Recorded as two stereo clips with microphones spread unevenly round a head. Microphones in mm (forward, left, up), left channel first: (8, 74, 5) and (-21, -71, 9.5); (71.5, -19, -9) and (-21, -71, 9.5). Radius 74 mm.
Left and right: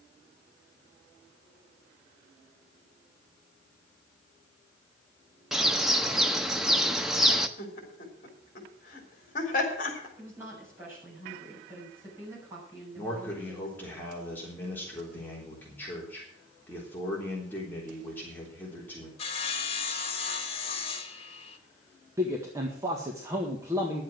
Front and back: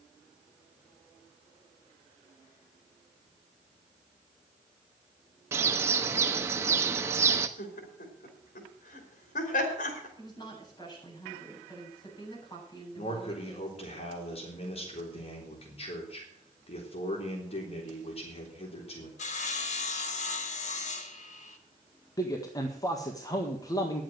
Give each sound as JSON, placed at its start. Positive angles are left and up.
{"t": 5.5, "sound": "a bird", "azimuth_deg": 175, "distance_m": 0.8}
{"t": 7.6, "sound": "laughter", "azimuth_deg": 40, "distance_m": 3.5}
{"t": 10.2, "sound": "a woman speaking", "azimuth_deg": -25, "distance_m": 8.0}
{"t": 12.9, "sound": "a man speaking", "azimuth_deg": 0, "distance_m": 3.5}
{"t": 19.2, "sound": "sawing", "azimuth_deg": 25, "distance_m": 1.4}
{"t": 22.2, "sound": "a man speaking", "azimuth_deg": -30, "distance_m": 1.5}